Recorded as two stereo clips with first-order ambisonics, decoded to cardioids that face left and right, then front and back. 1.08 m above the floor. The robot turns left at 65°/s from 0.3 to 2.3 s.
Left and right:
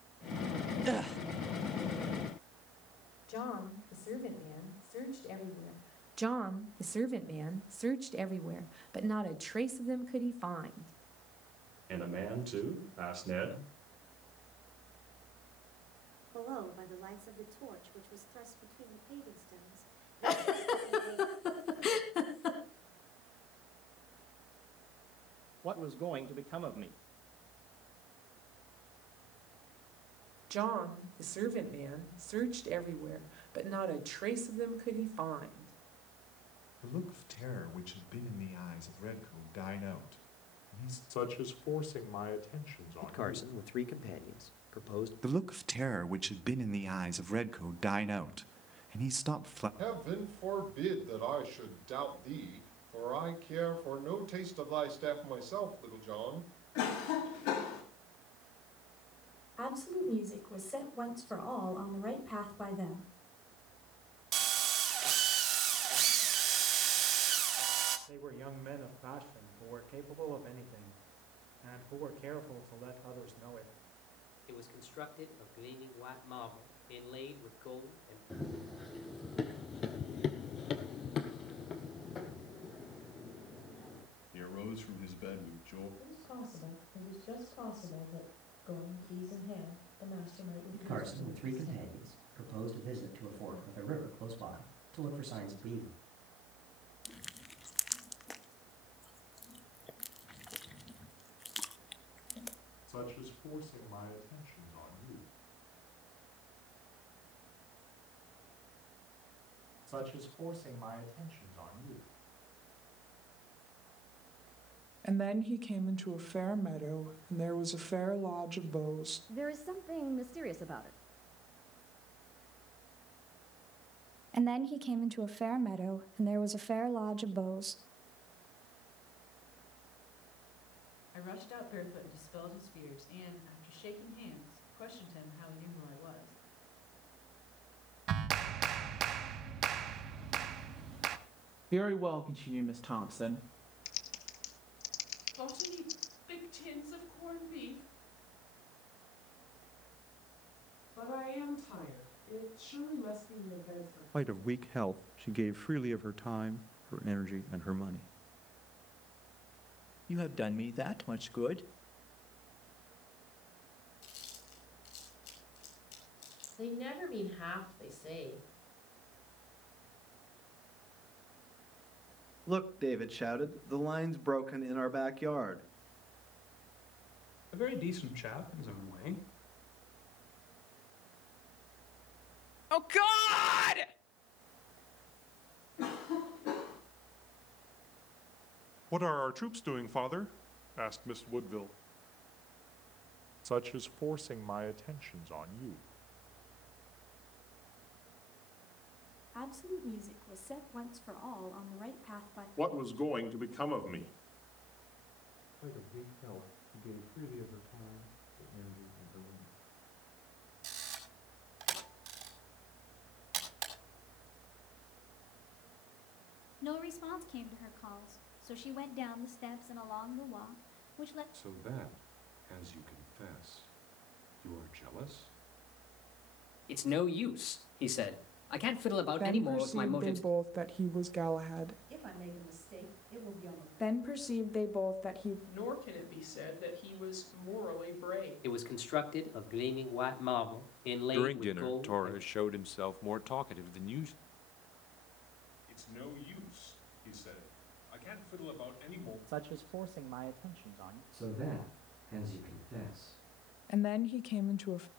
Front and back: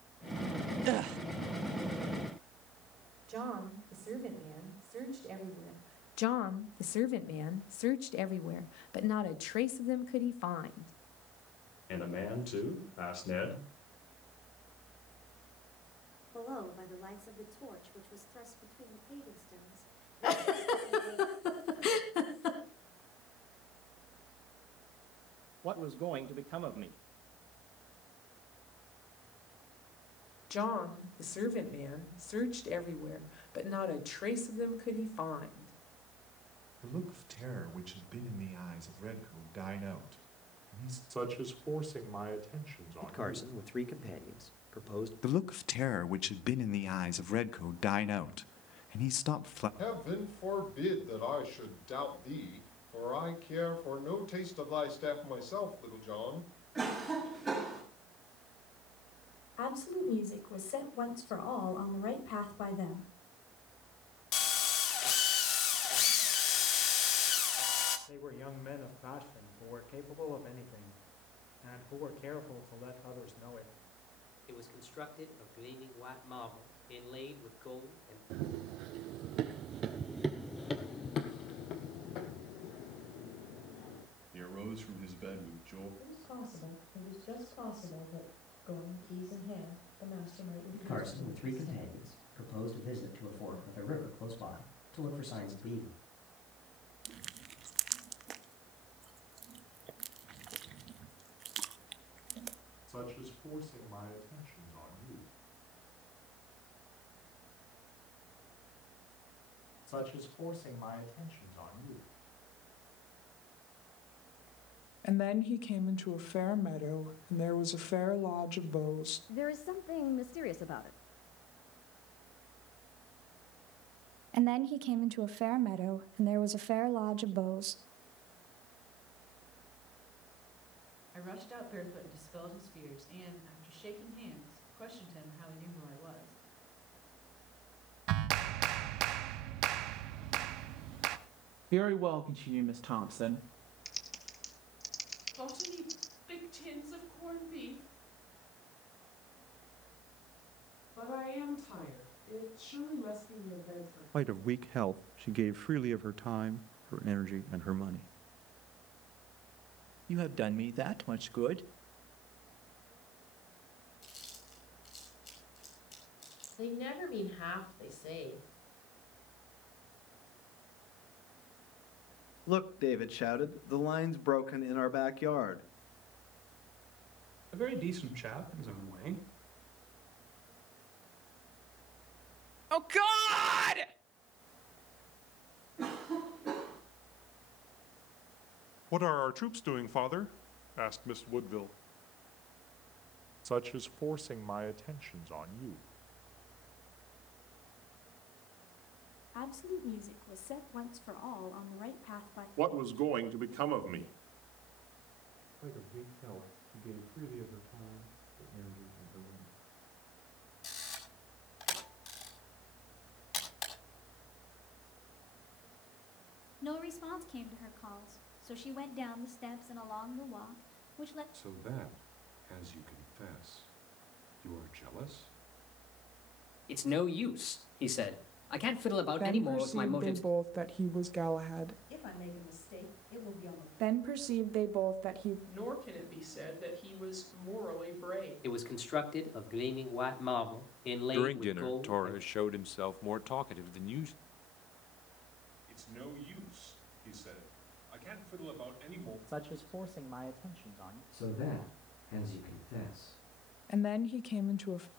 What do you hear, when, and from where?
0.8 s a gasp: 165° right, 0.6 m; by 1.2 s 175° left, 0.6 m
3.3 s a woman speaking: 115° left, 5 m
6.2 s a woman speaking: 15° right, 1.4 m
11.9 s a man speaking: 35° right, 4 m
16.3 s a woman speaking: 75° right, 3 m
20.2 s a giggle: 40° left, 2 m
25.6 s a man speaking: 140° right, 0.9 m
30.5 s a woman speaking: 55° right, 2.5 m
36.8 s a man speaking: 110° left, 4.5 m
41.1 s a man speaking: 100° left, 3 m
43.0 s a man speaking: 75° left, 1.6 m
45.2 s a man speaking: 15° right, 0.9 m
49.8 s a man speaking: 45° right, 4.5 m
56.8 s a cough: 100° left, 7 m
59.6 s a woman speaking: 5° left, 5 m
64.3 s a drill: 40° right, 2.0 m
68.1 s a man speaking: 50° right, 2 m
74.5 s a man speaking: 55° left, 3 m
78.3 s running footsteps: 175° left, 2.5 m; by 84.0 s 20° left, 4 m
84.3 s a man speaking: 110° left, 5 m
86.0 s a woman speaking: 45° left, 5 m
90.7 s a man speaking: 45° right, 7 m
97.0 s crushing: 165° left, 0.7 m
102.9 s a man speaking: 80° left, 9.5 m
109.9 s a man speaking: 20° right, 8 m
115.0 s a woman speaking: 15° right, 1.5 m
119.3 s a woman speaking: 10° right, 0.8 m
124.3 s a woman speaking: 160° right, 0.9 m
131.1 s a woman speaking: 95° left, 6 m
138.1 s a clap: 145° right, 1.3 m
141.7 s a woman speaking: 170° right, 0.9 m
143.8 s typing on a keyboard: 85° left, 1.4 m
145.4 s a woman speaking: 70° left, 7.5 m
151.0 s a woman speaking: 45° left, 9.5 m
154.1 s a man speaking: 170° right, 0.5 m
160.1 s a man speaking: 165° left, 0.8 m
164.0 s chewing: 65° left, 6 m
166.6 s a woman speaking: 20° left, 5.5 m
172.5 s a man speaking: 10° right, 1.2 m
177.5 s a man speaking: 120° left, 3.5 m
182.7 s a shout: 115° left, 0.5 m
185.8 s a cough: 110° left, 2 m
188.9 s a man speaking: straight ahead, 0.8 m
193.4 s a man speaking: 130° right, 0.6 m
199.3 s a woman speaking: 10° left, 2.0 m
202.6 s a man speaking: 170° left, 2 m
205.6 s a man speaking: 120° left, 3.5 m
210.6 s a camera shutter: 55° right, 7 m
216.6 s a woman speaking: 70° left, 2 m
221.3 s a man speaking: 130° right, 2.5 m
226.7 s a man speaking: 50° left, 1.7 m
229.2 s a woman speaking: 120° right, 0.7 m
231.9 s a woman speaking: 25° right, 6.5 m
233.8 s a woman speaking: 160° left, 1.3 m
235.5 s a woman speaking: 85° left, 6.5 m
238.4 s a man speaking: 60° left, 2.5 m
241.1 s a man speaking: 45° left, 0.7 m
245.7 s a man speaking: 110° left, 5.5 m
249.3 s a man speaking: 90° right, 1.1 m
251.1 s a man speaking: 15° right, 9.5 m
253.7 s a woman speaking: 60° left, 0.8 m